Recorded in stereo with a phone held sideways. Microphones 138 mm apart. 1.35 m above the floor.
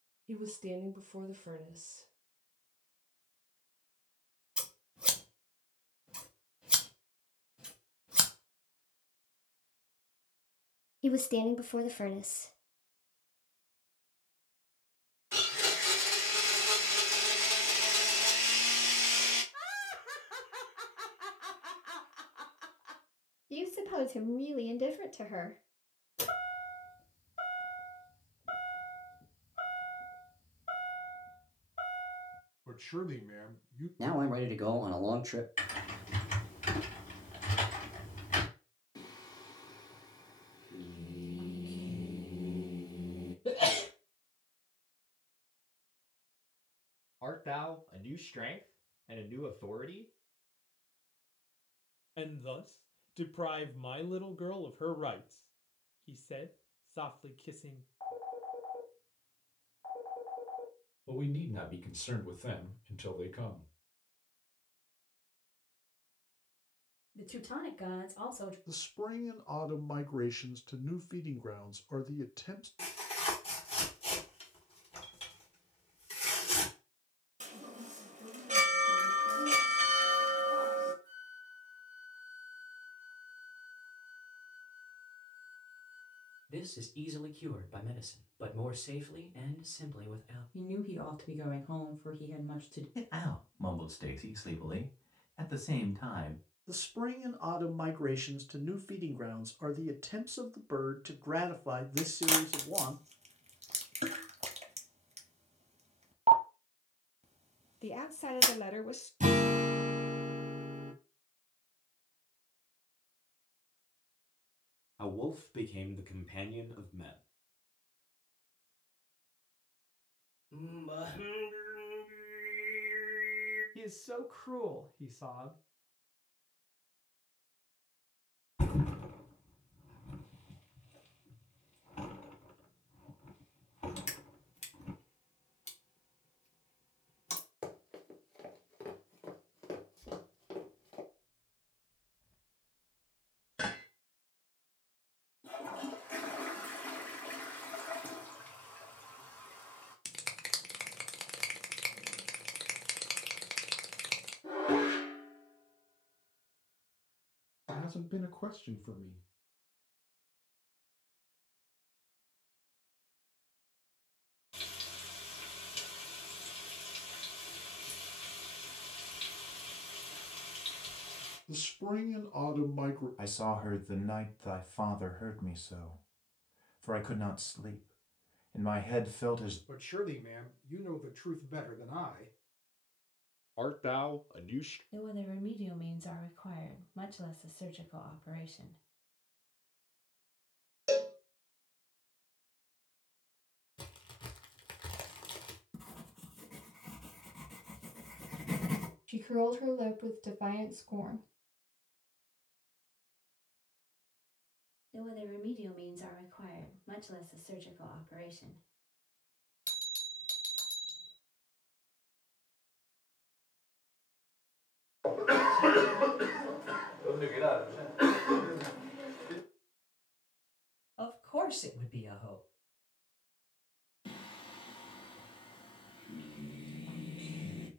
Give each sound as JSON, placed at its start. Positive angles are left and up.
{"t": 0.3, "sound": "a woman speaking", "side_deg": -70, "distance_m": 0.6}
{"t": 4.6, "sound": "scissors", "side_deg": -5, "distance_m": 0.6}
{"t": 11.0, "sound": "a woman speaking", "side_deg": 75, "distance_m": 0.6}
{"t": 15.3, "sound": "a blender", "side_deg": -20, "distance_m": 0.9}
{"t": 19.5, "sound": "laughter", "side_deg": 5, "distance_m": 1.2}
{"t": 23.5, "sound": "a woman speaking", "side_deg": 55, "distance_m": 0.8}
{"t": 26.2, "sound": "a chime", "side_deg": 55, "distance_m": 0.8}
{"t": 32.7, "sound": "a man speaking", "side_deg": 25, "distance_m": 0.9}
{"t": 34.0, "sound": "a man speaking", "side_deg": -25, "distance_m": 0.7}
{"t": 35.6, "sound": "typing on a keyboard", "side_deg": 65, "distance_m": 1.9}
{"t": 39.0, "sound": "singing", "side_deg": 30, "distance_m": 0.5}
{"t": 43.5, "sound": "a sneeze", "side_deg": 45, "distance_m": 1.2}
{"t": 47.2, "sound": "a man speaking", "side_deg": 40, "distance_m": 1.7}
{"t": 52.2, "sound": "a woman speaking", "side_deg": 45, "distance_m": 0.5}
{"t": 58.0, "sound": "a phone ringing", "side_deg": 40, "distance_m": 1.6}
{"t": 61.1, "sound": "a man speaking", "side_deg": 65, "distance_m": 1.5}
{"t": 67.2, "sound": "a woman speaking", "side_deg": 75, "distance_m": 1.5}
{"t": 68.7, "sound": "a man speaking", "side_deg": 25, "distance_m": 0.5}
{"t": 72.8, "sound": "tearing paper", "side_deg": 45, "distance_m": 1.3}
{"t": 77.4, "sound": "a chime", "side_deg": -60, "distance_m": 0.7}
{"t": 81.0, "sound": "a flute", "side_deg": 30, "distance_m": 1.3}
{"t": 86.5, "sound": "a man speaking", "side_deg": 65, "distance_m": 1.6}
{"t": 90.5, "sound": "a woman speaking", "side_deg": 70, "distance_m": 1.1}
{"t": 93.0, "sound": "a man speaking", "side_deg": 20, "distance_m": 1.3}
{"t": 96.7, "sound": "a man speaking", "side_deg": -20, "distance_m": 0.8}
{"t": 102.0, "sound": "a crack", "side_deg": -55, "distance_m": 0.6}
{"t": 107.8, "sound": "a woman speaking", "side_deg": 55, "distance_m": 0.5}
{"t": 109.2, "sound": "a guitar", "side_deg": -65, "distance_m": 0.8}
{"t": 115.0, "sound": "a man speaking", "side_deg": 40, "distance_m": 1.3}
{"t": 120.5, "sound": "singing", "side_deg": 65, "distance_m": 1.4}
{"t": 123.8, "sound": "a man speaking", "side_deg": 0, "distance_m": 0.7}
{"t": 128.6, "sound": "a thud", "side_deg": 55, "distance_m": 2.0}
{"t": 134.0, "sound": "crushing", "side_deg": 55, "distance_m": 1.1}
{"t": 137.6, "sound": "running footsteps", "side_deg": -10, "distance_m": 1.4}
{"t": 140.0, "sound": "knocking", "side_deg": 5, "distance_m": 0.7}
{"t": 145.4, "sound": "a toilet flushing", "side_deg": 10, "distance_m": 0.7}
{"t": 150.1, "sound": "a finger snap", "side_deg": 0, "distance_m": 0.5}
{"t": 154.4, "sound": "dishes clattering", "side_deg": 35, "distance_m": 1.7}
{"t": 157.7, "sound": "a man speaking", "side_deg": 40, "distance_m": 0.7}
{"t": 164.5, "sound": "frying", "side_deg": 45, "distance_m": 0.9}
{"t": 171.5, "sound": "a man speaking", "side_deg": 75, "distance_m": 1.0}
{"t": 173.2, "sound": "a man speaking", "side_deg": 35, "distance_m": 1.1}
{"t": 179.7, "sound": "a man speaking", "side_deg": 70, "distance_m": 0.9}
{"t": 183.6, "sound": "a man speaking", "side_deg": 50, "distance_m": 0.5}
{"t": 184.9, "sound": "a woman speaking", "side_deg": 40, "distance_m": 1.1}
{"t": 190.9, "sound": "a cowbell", "side_deg": -20, "distance_m": 0.5}
{"t": 193.8, "sound": "a crack", "side_deg": 35, "distance_m": 0.6}
{"t": 195.7, "sound": "writing", "side_deg": 0, "distance_m": 0.6}
{"t": 199.1, "sound": "a woman speaking", "side_deg": -75, "distance_m": 1.0}
{"t": 204.9, "sound": "a woman speaking", "side_deg": 80, "distance_m": 1.7}
{"t": 209.7, "sound": "a bell", "side_deg": -65, "distance_m": 0.9}
{"t": 215.0, "sound": "a cough", "side_deg": 5, "distance_m": 1.3}
{"t": 221.0, "sound": "a man speaking", "side_deg": 85, "distance_m": 1.9}
{"t": 224.1, "sound": "singing", "side_deg": 40, "distance_m": 0.8}